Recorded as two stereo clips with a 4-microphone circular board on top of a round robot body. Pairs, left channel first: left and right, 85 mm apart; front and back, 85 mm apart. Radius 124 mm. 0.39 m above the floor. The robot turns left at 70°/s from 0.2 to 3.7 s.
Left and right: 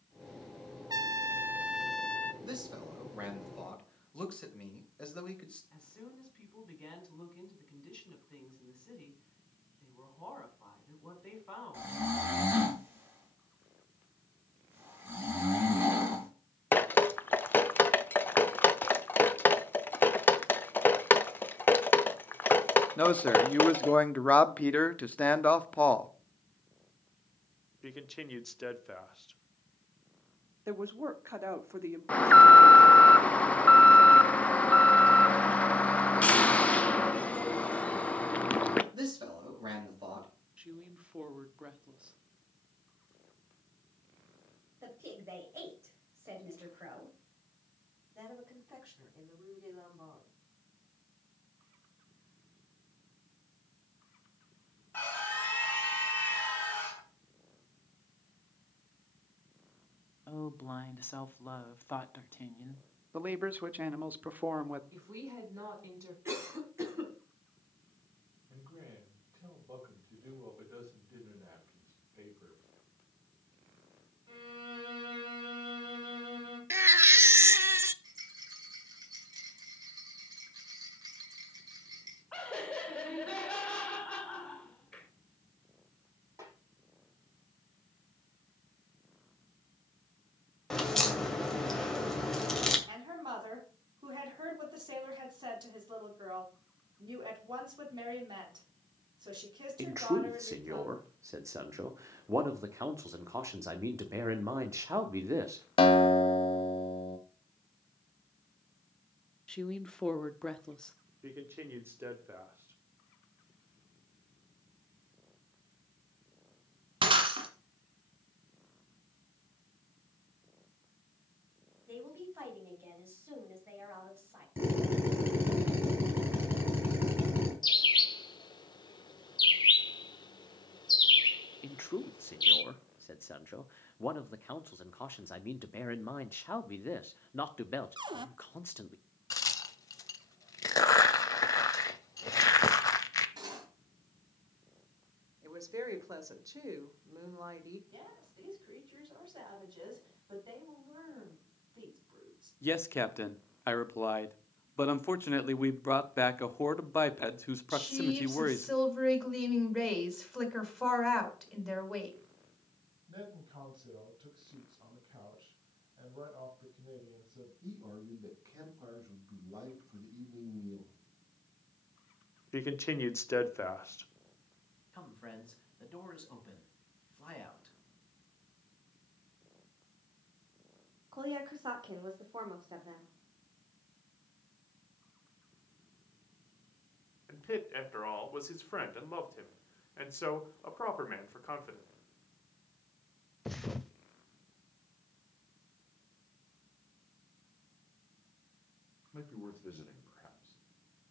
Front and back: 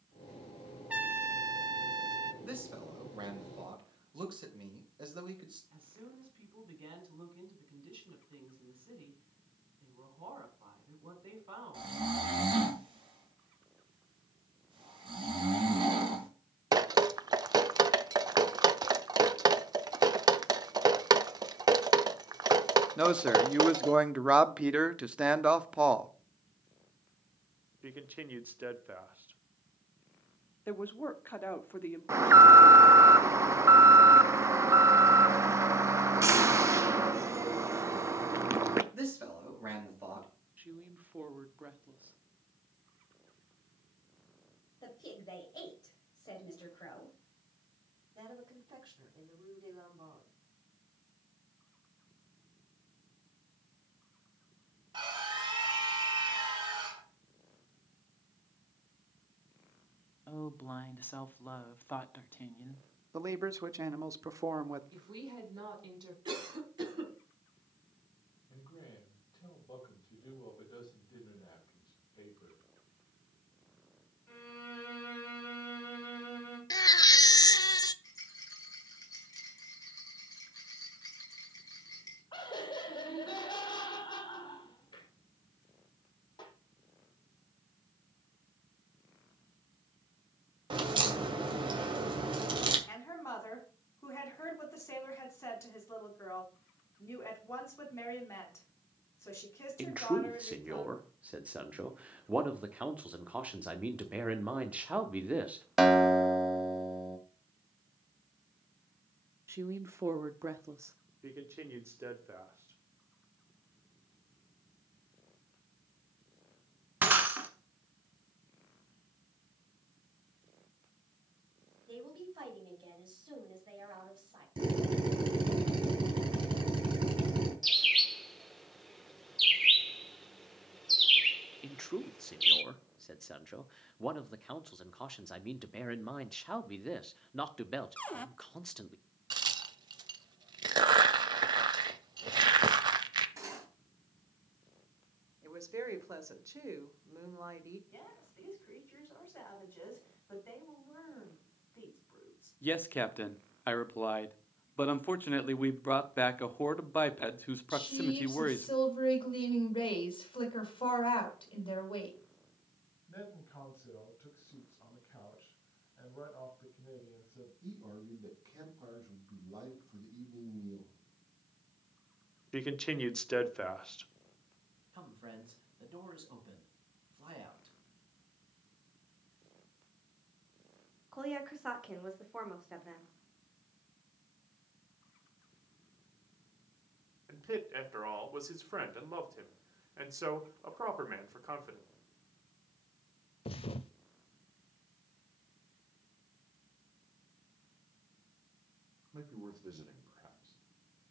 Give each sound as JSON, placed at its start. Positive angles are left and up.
{"t": 0.9, "sound": "a trumpet", "azimuth_deg": -110, "distance_m": 0.8}
{"t": 2.4, "sound": "a man speaking", "azimuth_deg": -105, "distance_m": 3.0}
{"t": 5.7, "sound": "a woman speaking", "azimuth_deg": 170, "distance_m": 3.5}
{"t": 11.7, "sound": "snoring", "azimuth_deg": -155, "distance_m": 4.5}
{"t": 16.7, "sound": "dripping", "azimuth_deg": 155, "distance_m": 0.8}
{"t": 23.0, "sound": "a man speaking", "azimuth_deg": 125, "distance_m": 0.8}
{"t": 27.8, "sound": "a man speaking", "azimuth_deg": 170, "distance_m": 1.0}
{"t": 30.7, "sound": "a woman speaking", "azimuth_deg": -55, "distance_m": 1.2}
{"t": 32.1, "sound": "an alarm", "azimuth_deg": 155, "distance_m": 0.8}
{"t": 38.9, "sound": "a man speaking", "azimuth_deg": -120, "distance_m": 3.5}
{"t": 40.6, "sound": "a woman speaking", "azimuth_deg": -145, "distance_m": 1.4}
{"t": 44.8, "sound": "a woman speaking", "azimuth_deg": -35, "distance_m": 3.0}
{"t": 48.1, "sound": "a woman speaking", "azimuth_deg": -165, "distance_m": 4.5}
{"t": 54.9, "sound": "a scream", "azimuth_deg": 155, "distance_m": 3.5}
{"t": 60.3, "sound": "a woman speaking", "azimuth_deg": 45, "distance_m": 1.1}
{"t": 63.1, "sound": "a man speaking", "azimuth_deg": -150, "distance_m": 1.0}
{"t": 64.9, "sound": "a woman speaking", "azimuth_deg": -145, "distance_m": 4.5}
{"t": 66.2, "sound": "a cough", "azimuth_deg": -145, "distance_m": 3.5}
{"t": 68.5, "sound": "a man speaking", "azimuth_deg": -40, "distance_m": 3.5}
{"t": 74.3, "sound": "a violin", "azimuth_deg": -65, "distance_m": 5.0}
{"t": 76.7, "sound": "a baby crying", "azimuth_deg": -35, "distance_m": 0.7}
{"t": 78.0, "sound": "a rattle", "azimuth_deg": -50, "distance_m": 4.5}
{"t": 82.3, "sound": "laughter", "azimuth_deg": 15, "distance_m": 2.5}
{"t": 86.4, "sound": "a snare drum", "azimuth_deg": -35, "distance_m": 4.0}
{"t": 90.7, "sound": "a crack", "azimuth_deg": 175, "distance_m": 2.5}
{"t": 92.9, "sound": "a woman speaking", "azimuth_deg": -55, "distance_m": 4.5}
{"t": 99.8, "sound": "a man speaking", "azimuth_deg": -115, "distance_m": 1.1}
{"t": 105.8, "sound": "a guitar", "azimuth_deg": 95, "distance_m": 1.2}
{"t": 109.5, "sound": "a woman speaking", "azimuth_deg": 165, "distance_m": 0.8}
{"t": 111.2, "sound": "a man speaking", "azimuth_deg": -140, "distance_m": 1.6}
{"t": 117.0, "sound": "breaking glass", "azimuth_deg": -110, "distance_m": 1.8}
{"t": 121.9, "sound": "a woman speaking", "azimuth_deg": -150, "distance_m": 5.0}
{"t": 124.6, "sound": "a drill", "azimuth_deg": -155, "distance_m": 5.0}
{"t": 127.6, "sound": "a bird", "azimuth_deg": 90, "distance_m": 1.0}
{"t": 131.6, "sound": "a man speaking", "azimuth_deg": 80, "distance_m": 0.8}
{"t": 138.0, "sound": "a cupboard door", "azimuth_deg": -75, "distance_m": 0.7}
{"t": 139.3, "sound": "a crack", "azimuth_deg": 140, "distance_m": 0.6}
{"t": 143.4, "sound": "cutlery clinking", "azimuth_deg": -130, "distance_m": 2.5}
{"t": 145.4, "sound": "a woman speaking", "azimuth_deg": -130, "distance_m": 1.6}
{"t": 147.9, "sound": "a woman speaking", "azimuth_deg": -65, "distance_m": 5.0}
{"t": 152.6, "sound": "a man speaking", "azimuth_deg": 50, "distance_m": 1.0}
{"t": 157.7, "sound": "a woman speaking", "azimuth_deg": -5, "distance_m": 3.5}
{"t": 163.1, "sound": "a man speaking", "azimuth_deg": -65, "distance_m": 5.5}
{"t": 167.6, "sound": "a man speaking", "azimuth_deg": -140, "distance_m": 4.0}
{"t": 172.5, "sound": "a man speaking", "azimuth_deg": 75, "distance_m": 1.2}
{"t": 174.9, "sound": "a man speaking", "azimuth_deg": 165, "distance_m": 3.5}
{"t": 181.1, "sound": "a woman speaking", "azimuth_deg": -100, "distance_m": 1.4}
{"t": 187.3, "sound": "a man speaking", "azimuth_deg": 145, "distance_m": 2.0}
{"t": 193.4, "sound": "a thud", "azimuth_deg": 0, "distance_m": 0.5}
{"t": 199.1, "sound": "a man speaking", "azimuth_deg": 150, "distance_m": 2.0}